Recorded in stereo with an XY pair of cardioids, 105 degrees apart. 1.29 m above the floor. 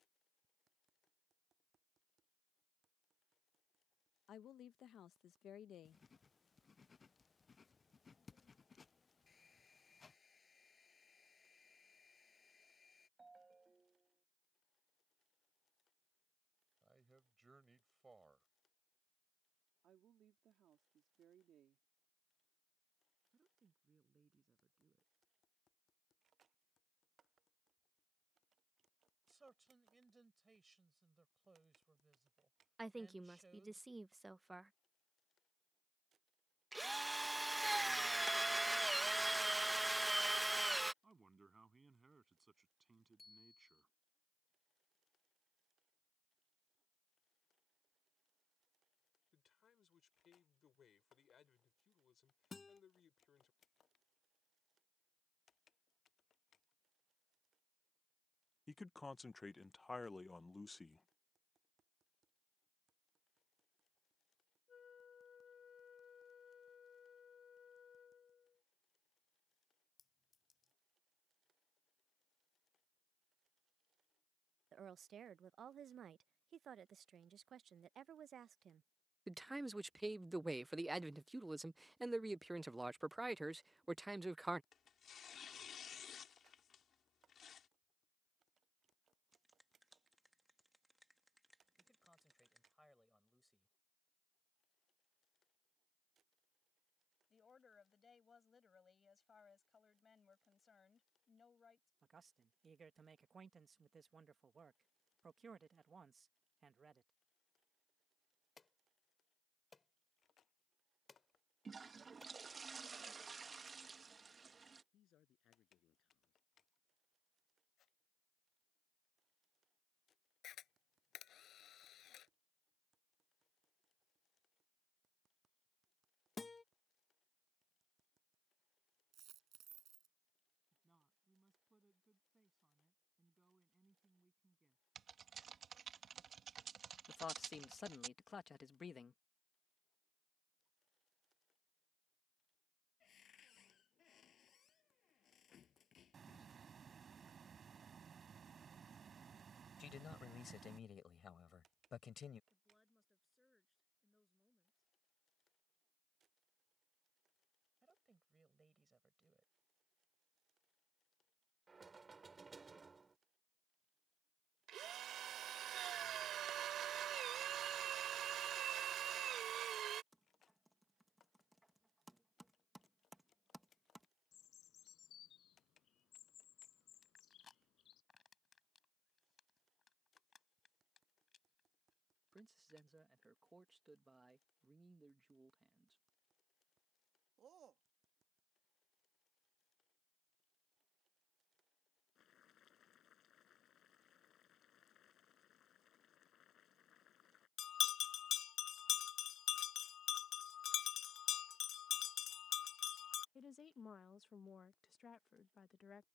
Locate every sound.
4.3 s a woman speaking: 60° left
5.8 s writing: 30° left
9.3 s a hair dryer: 30° left
13.2 s a ringtone: 25° right
16.8 s a man speaking: 20° right
19.8 s a woman speaking: 65° right
23.3 s a woman speaking: 35° right
29.3 s a man speaking: 25° right
32.8 s a woman speaking: 15° right
36.7 s a drill: 10° right
41.0 s a man speaking: 25° right
43.2 s a bicycle bell: 15° left
49.3 s a man speaking: 50° left
52.5 s a guitar: 25° left
58.7 s a man speaking: 20° left
64.7 s a flute: 45° left
70.0 s a clink: 40° left
74.7 s a woman speaking: 55° right
79.3 s a man speaking: 15° right
84.7 s tearing paper: 50° left
89.3 s a finger snap: 10° right
91.8 s a man speaking: 5° left
97.3 s a woman speaking: 35° left
102.0 s a man speaking: 40° right
108.6 s an alarm: 25° left
111.7 s a toilet flushing: 35° right
114.9 s a man speaking: 65° left
117.8 s footsteps: 65° left
120.4 s a camera shutter: 70° left
126.4 s a guitar: 25° left
129.1 s a dropped coin: 65° right
130.7 s a woman speaking: 20° right
134.9 s typing on a keyboard: 50° right
137.1 s a man speaking: 35° left
143.0 s a cupboard door: 55° left
146.1 s a hiss: 45° right
149.8 s a man speaking: 45° left
152.5 s a woman speaking: 10° left
157.8 s a woman speaking: 25° right
161.7 s knocking: 30° right
164.7 s a drill: 70° right
170.1 s typing on a keyboard: 5° right
174.3 s a bird: 65° left
177.0 s crushing: 35° left
182.3 s a man speaking: 20° right
187.4 s a man speaking: 60° right
192.2 s boiling: 60° left
197.6 s a bell: 65° left
203.3 s a woman speaking: 40° left